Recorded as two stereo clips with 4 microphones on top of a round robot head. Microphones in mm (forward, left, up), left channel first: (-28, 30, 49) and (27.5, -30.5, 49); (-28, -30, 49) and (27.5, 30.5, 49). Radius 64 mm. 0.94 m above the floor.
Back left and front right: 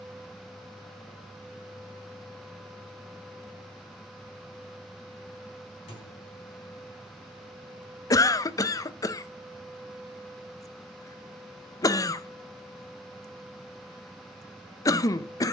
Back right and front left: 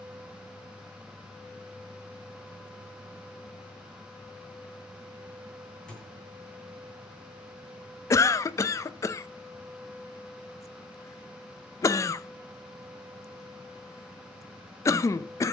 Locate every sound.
5.9 s a thud: 145° left, 2.5 m
8.1 s a cough: 175° left, 0.5 m